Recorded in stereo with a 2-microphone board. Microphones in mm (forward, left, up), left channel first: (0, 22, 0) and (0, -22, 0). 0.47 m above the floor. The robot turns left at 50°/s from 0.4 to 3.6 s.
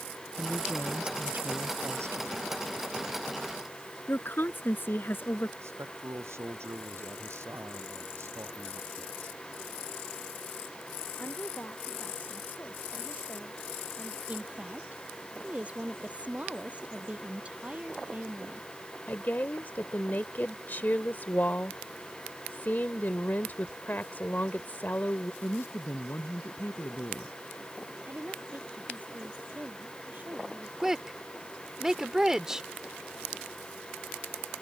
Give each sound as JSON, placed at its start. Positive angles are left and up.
{"t": 0.3, "sound": "a woman speaking", "azimuth_deg": 5}
{"t": 4.1, "sound": "a woman speaking", "side_deg": 50}
{"t": 5.6, "sound": "a man speaking", "side_deg": -75}
{"t": 11.2, "sound": "a woman speaking", "side_deg": 45}
{"t": 14.3, "sound": "a woman speaking", "side_deg": -30}
{"t": 19.1, "sound": "a woman speaking", "side_deg": 45}
{"t": 25.4, "sound": "a woman speaking", "side_deg": 65}
{"t": 28.1, "sound": "a woman speaking", "side_deg": -40}
{"t": 30.8, "sound": "a woman speaking", "side_deg": -10}